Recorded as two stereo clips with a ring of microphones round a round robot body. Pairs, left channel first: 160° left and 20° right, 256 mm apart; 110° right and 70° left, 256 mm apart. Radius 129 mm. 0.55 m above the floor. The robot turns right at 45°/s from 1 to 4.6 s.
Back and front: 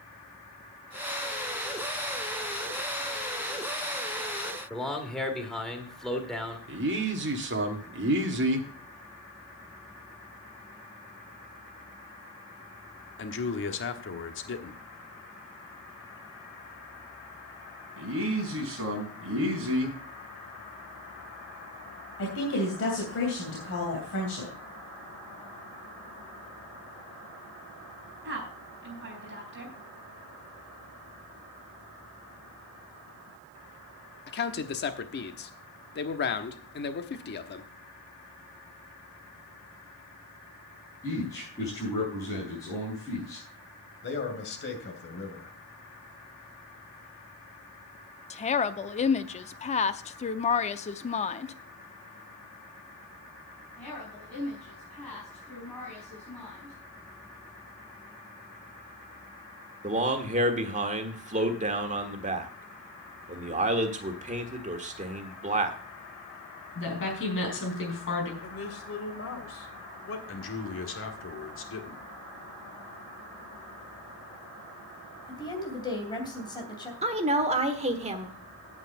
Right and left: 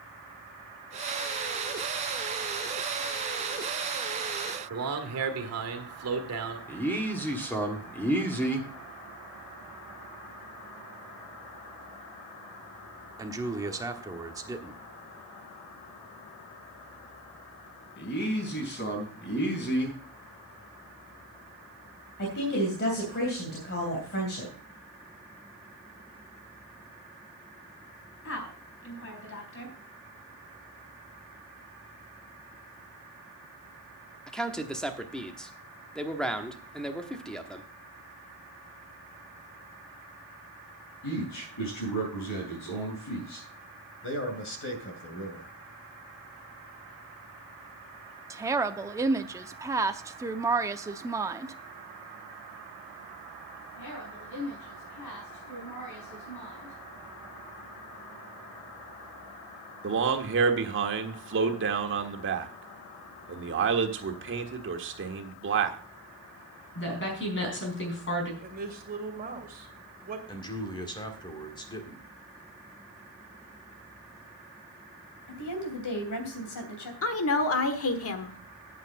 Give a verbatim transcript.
The long hair behind flowed down. Easy, son, easy. And Julius afterwards didn't. Easy, son, easy. I think it is desecration to call that friendship. How? Inquired the doctor. I counted the separate beads. They were round, and there were fifty of them. Each is to represent its own feast. They are a mistake of the river. Terrible images passed through Marius's mind. Terrible images passed through Marius's mind. The long hair behind flowed down on the back, and the eyelids were painted or stained black. That Becky meant something far different. And this little mouse. What? And Julius afterwards didn't. At the end of the day, Remsen sent the check. I know, I hate him.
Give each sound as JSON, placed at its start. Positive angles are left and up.
{"t": 4.7, "sound": "a man speaking", "azimuth_deg": 70, "distance_m": 2.0}
{"t": 6.7, "sound": "a man speaking", "azimuth_deg": -35, "distance_m": 1.5}
{"t": 13.2, "sound": "a man speaking", "azimuth_deg": 140, "distance_m": 1.2}
{"t": 18.0, "sound": "a man speaking", "azimuth_deg": -60, "distance_m": 4.0}
{"t": 22.2, "sound": "a woman speaking", "azimuth_deg": -165, "distance_m": 3.0}
{"t": 28.2, "sound": "a woman speaking", "azimuth_deg": -70, "distance_m": 4.5}
{"t": 34.3, "sound": "a man speaking", "azimuth_deg": 160, "distance_m": 1.1}
{"t": 41.0, "sound": "a man speaking", "azimuth_deg": -125, "distance_m": 5.5}
{"t": 44.0, "sound": "a man speaking", "azimuth_deg": -155, "distance_m": 2.5}
{"t": 48.3, "sound": "a woman speaking", "azimuth_deg": 135, "distance_m": 0.6}
{"t": 53.8, "sound": "a woman speaking", "azimuth_deg": -120, "distance_m": 5.0}
{"t": 59.8, "sound": "a man speaking", "azimuth_deg": 35, "distance_m": 1.5}
{"t": 66.8, "sound": "a woman speaking", "azimuth_deg": -160, "distance_m": 4.5}
{"t": 68.4, "sound": "a woman speaking", "azimuth_deg": 125, "distance_m": 2.5}
{"t": 70.3, "sound": "a man speaking", "azimuth_deg": 180, "distance_m": 2.0}
{"t": 75.3, "sound": "a woman speaking", "azimuth_deg": -130, "distance_m": 2.5}
{"t": 77.0, "sound": "a woman speaking", "azimuth_deg": -85, "distance_m": 1.4}